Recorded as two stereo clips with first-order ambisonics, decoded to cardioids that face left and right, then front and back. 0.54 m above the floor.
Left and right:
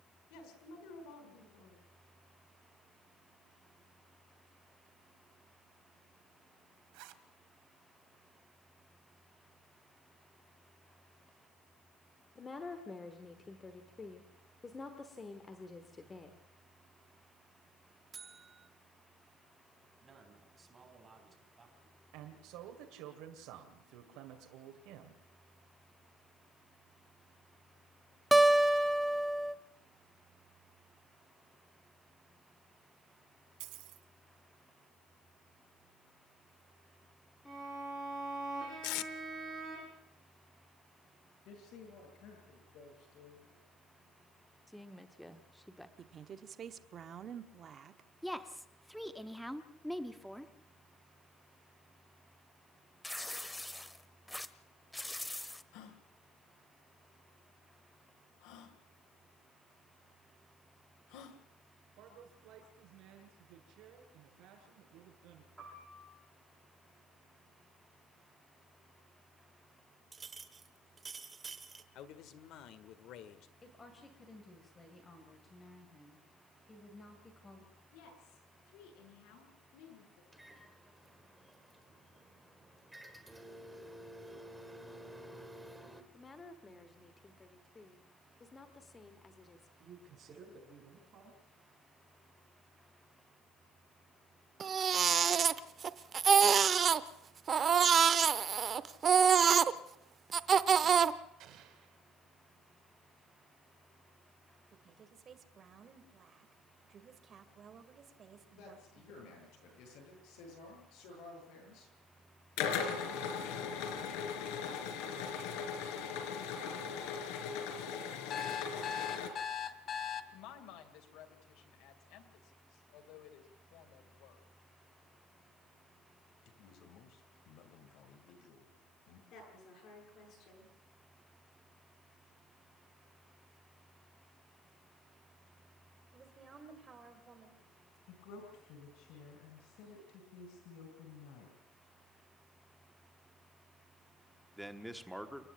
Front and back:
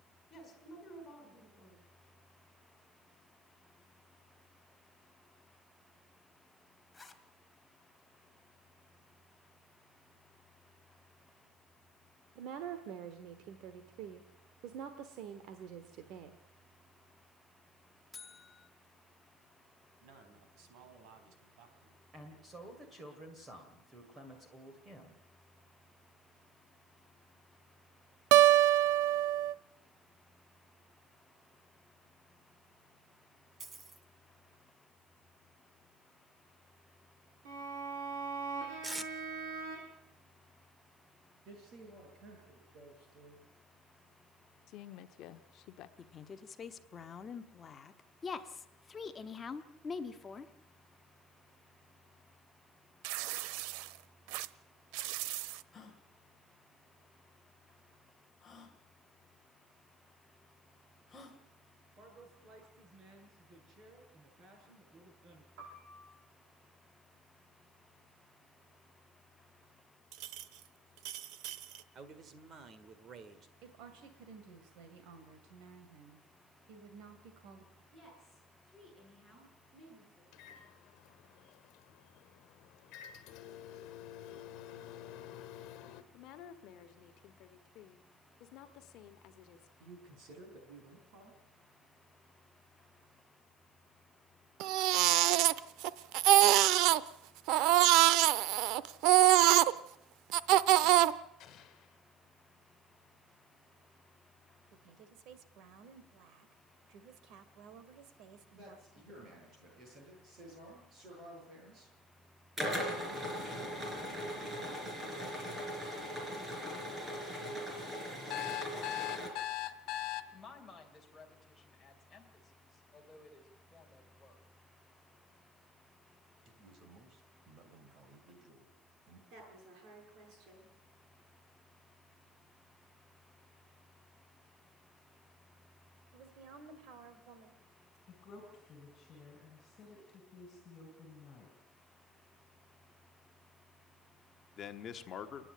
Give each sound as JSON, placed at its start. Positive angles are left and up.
{"t": 0.3, "sound": "a man speaking", "azimuth_deg": 70, "distance_m": 5.0}
{"t": 6.9, "sound": "a zipper", "azimuth_deg": -80, "distance_m": 1.3}
{"t": 12.3, "sound": "a woman speaking", "azimuth_deg": 165, "distance_m": 1.3}
{"t": 18.1, "sound": "a buzzer", "azimuth_deg": -60, "distance_m": 0.8}
{"t": 20.0, "sound": "a man speaking", "azimuth_deg": -160, "distance_m": 4.0}
{"t": 22.1, "sound": "a man speaking", "azimuth_deg": -110, "distance_m": 2.0}
{"t": 28.3, "sound": "a guitar", "azimuth_deg": -170, "distance_m": 0.6}
{"t": 33.6, "sound": "a dropped coin", "azimuth_deg": -110, "distance_m": 1.6}
{"t": 37.5, "sound": "a violin", "azimuth_deg": 175, "distance_m": 8.0}
{"t": 38.8, "sound": "tape being pulled", "azimuth_deg": 95, "distance_m": 0.8}
{"t": 41.5, "sound": "a man speaking", "azimuth_deg": 130, "distance_m": 10.0}
{"t": 44.7, "sound": "a woman speaking", "azimuth_deg": 0, "distance_m": 1.0}
{"t": 46.0, "sound": "a woman speaking", "azimuth_deg": -50, "distance_m": 1.0}
{"t": 48.2, "sound": "a woman speaking", "azimuth_deg": -5, "distance_m": 0.8}
{"t": 53.0, "sound": "tearing paper", "azimuth_deg": 175, "distance_m": 0.6}
{"t": 55.7, "sound": "a gasp", "azimuth_deg": 75, "distance_m": 2.0}
{"t": 62.0, "sound": "a man speaking", "azimuth_deg": -125, "distance_m": 7.0}
{"t": 65.6, "sound": "a piano", "azimuth_deg": -170, "distance_m": 8.0}
{"t": 70.1, "sound": "a clink", "azimuth_deg": -160, "distance_m": 1.0}
{"t": 72.0, "sound": "a man speaking", "azimuth_deg": 125, "distance_m": 1.6}
{"t": 73.6, "sound": "a woman speaking", "azimuth_deg": 165, "distance_m": 2.5}
{"t": 77.9, "sound": "a woman speaking", "azimuth_deg": 100, "distance_m": 8.5}
{"t": 80.3, "sound": "a microwave", "azimuth_deg": -5, "distance_m": 1.6}
{"t": 86.1, "sound": "a woman speaking", "azimuth_deg": 15, "distance_m": 1.6}
{"t": 89.8, "sound": "a man speaking", "azimuth_deg": -150, "distance_m": 6.5}
{"t": 94.6, "sound": "a baby crying", "azimuth_deg": -155, "distance_m": 0.6}
{"t": 101.4, "sound": "an explosion", "azimuth_deg": -50, "distance_m": 1.9}
{"t": 104.7, "sound": "a woman speaking", "azimuth_deg": -150, "distance_m": 1.8}
{"t": 108.5, "sound": "a man speaking", "azimuth_deg": 120, "distance_m": 10.0}
{"t": 112.6, "sound": "a drill", "azimuth_deg": 100, "distance_m": 3.5}
{"t": 118.3, "sound": "an alarm clock", "azimuth_deg": 30, "distance_m": 1.2}
{"t": 120.3, "sound": "a woman speaking", "azimuth_deg": 80, "distance_m": 3.0}
{"t": 126.5, "sound": "a man speaking", "azimuth_deg": 125, "distance_m": 3.0}
{"t": 129.3, "sound": "a woman speaking", "azimuth_deg": 135, "distance_m": 9.5}
{"t": 136.1, "sound": "a woman speaking", "azimuth_deg": -155, "distance_m": 3.0}
{"t": 138.1, "sound": "a woman speaking", "azimuth_deg": 65, "distance_m": 4.0}
{"t": 144.6, "sound": "a man speaking", "azimuth_deg": -5, "distance_m": 1.1}